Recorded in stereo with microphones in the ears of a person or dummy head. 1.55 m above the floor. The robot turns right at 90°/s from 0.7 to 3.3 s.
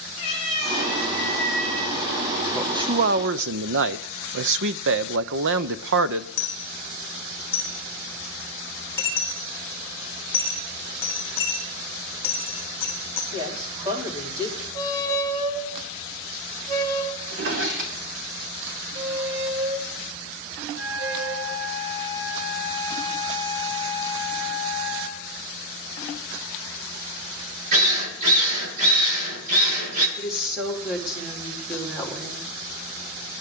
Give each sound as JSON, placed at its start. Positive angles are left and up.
{"t": 0.2, "sound": "a cat meowing", "azimuth_deg": 35, "distance_m": 8.0}
{"t": 2.5, "sound": "a man speaking", "azimuth_deg": -175, "distance_m": 0.6}
{"t": 6.4, "sound": "a dropped coin", "side_deg": 15, "distance_m": 2.0}
{"t": 13.3, "sound": "a woman speaking", "side_deg": -25, "distance_m": 7.0}
{"t": 14.8, "sound": "a squeak", "side_deg": 20, "distance_m": 2.5}
{"t": 17.3, "sound": "a drawer", "side_deg": -60, "distance_m": 1.9}
{"t": 18.9, "sound": "a squeak", "side_deg": -65, "distance_m": 2.0}
{"t": 20.8, "sound": "a flute", "side_deg": -70, "distance_m": 5.0}
{"t": 27.7, "sound": "a drill", "side_deg": -45, "distance_m": 7.0}
{"t": 30.2, "sound": "a woman speaking", "side_deg": 0, "distance_m": 3.0}